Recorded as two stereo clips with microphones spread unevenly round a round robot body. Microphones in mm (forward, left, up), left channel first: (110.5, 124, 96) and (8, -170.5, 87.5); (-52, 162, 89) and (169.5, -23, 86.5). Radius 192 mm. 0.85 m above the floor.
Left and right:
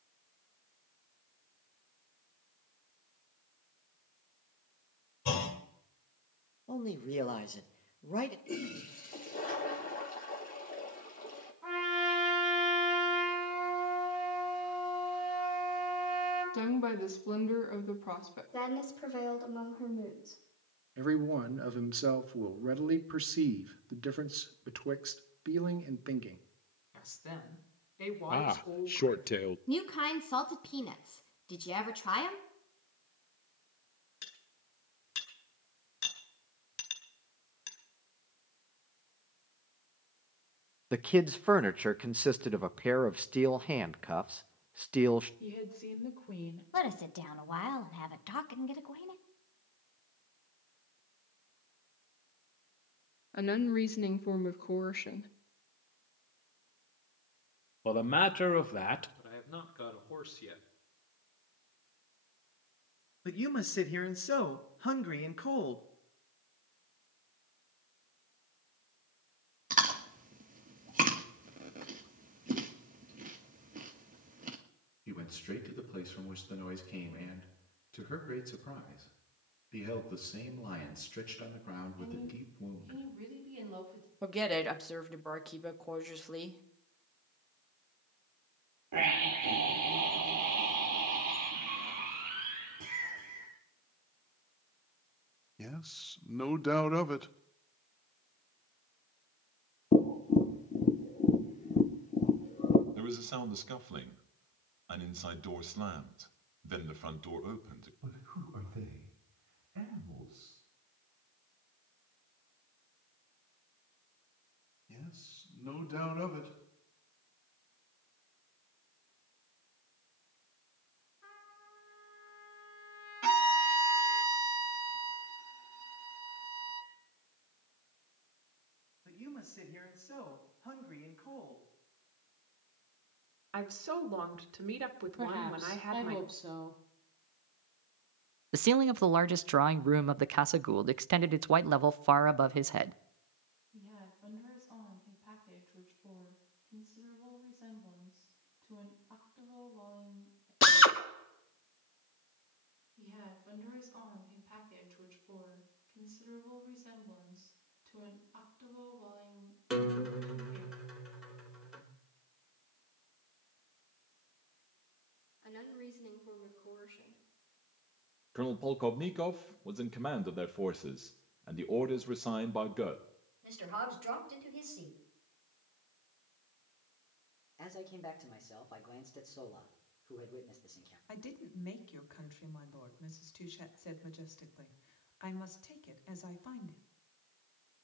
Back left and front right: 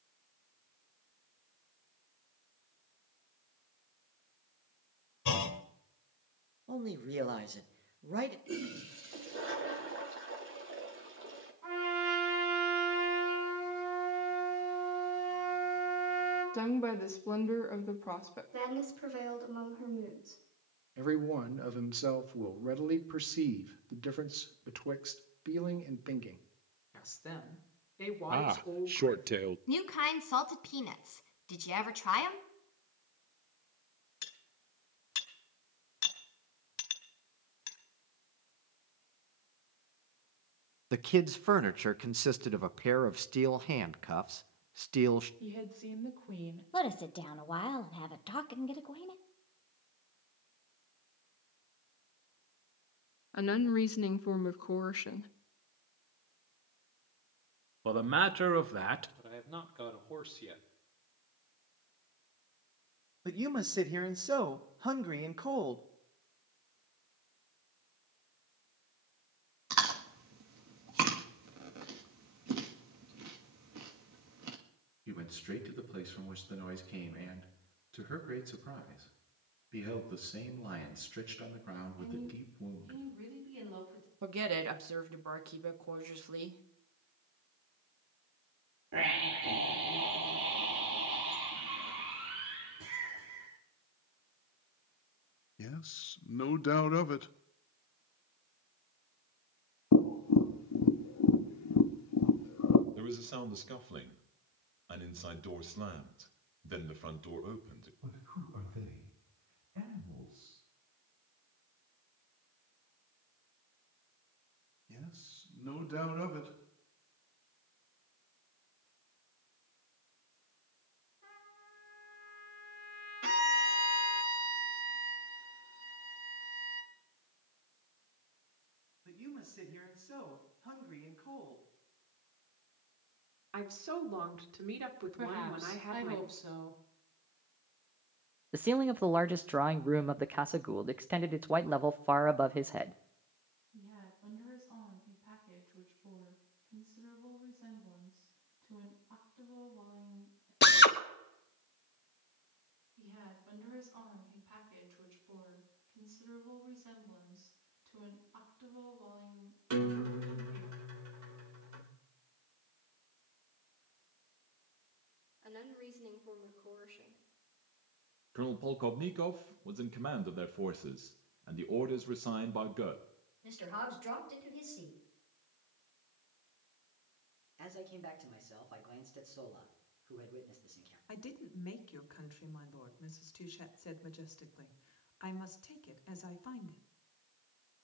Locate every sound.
5.2 s a clunk: 120° left, 1.8 m
6.7 s a man speaking: 5° left, 1.8 m
8.5 s a toilet flushing: 5° left, 3 m
11.6 s a trumpet: 20° right, 7.5 m
16.5 s a woman speaking: 60° left, 2 m
18.5 s a woman speaking: 5° right, 5 m
21.0 s a man speaking: 60° right, 1.4 m
26.9 s a woman speaking: 60° left, 3 m
28.3 s a man speaking: 15° left, 0.6 m
29.7 s a woman speaking: 145° left, 1.3 m
34.2 s cutlery clinking: 130° left, 1.9 m
40.9 s a man speaking: 25° right, 0.7 m
45.4 s a woman speaking: 10° left, 3.5 m
46.7 s a woman speaking: 65° left, 1.4 m
53.3 s a woman speaking: 120° left, 0.7 m
57.9 s a man speaking: 5° left, 1.1 m
59.2 s a man speaking: 30° left, 2.5 m
63.2 s a man speaking: 35° left, 1.4 m
69.7 s chewing: 50° right, 2 m
75.1 s a man speaking: 5° left, 8 m
82.0 s a woman speaking: 45° right, 7.5 m
84.2 s a woman speaking: 20° right, 1.9 m
88.9 s a scream: 80° right, 3.5 m
95.6 s a man speaking: 160° left, 0.5 m
99.9 s tapping: 135° left, 0.8 m
103.0 s a man speaking: 85° right, 1.6 m
108.0 s a man speaking: 65° right, 4 m
114.9 s a man speaking: 5° left, 8.5 m
121.2 s a trumpet: 25° left, 6 m
123.2 s a violin: 85° right, 1.8 m
129.1 s a man speaking: 10° right, 8 m
133.5 s a woman speaking: 70° right, 2.0 m
135.2 s a woman speaking: 35° right, 2.5 m
138.5 s a man speaking: 120° right, 0.5 m
143.7 s a woman speaking: 25° right, 7 m
150.6 s a drill: 100° left, 1.2 m
153.0 s a woman speaking: 45° right, 10 m
159.7 s a guitar: 20° right, 3.5 m
165.4 s a woman speaking: 20° left, 8 m
168.3 s a man speaking: 20° right, 1.1 m
173.4 s a woman speaking: 60° right, 6 m
177.6 s a man speaking: 10° right, 3 m
181.1 s a woman speaking: 100° left, 1.9 m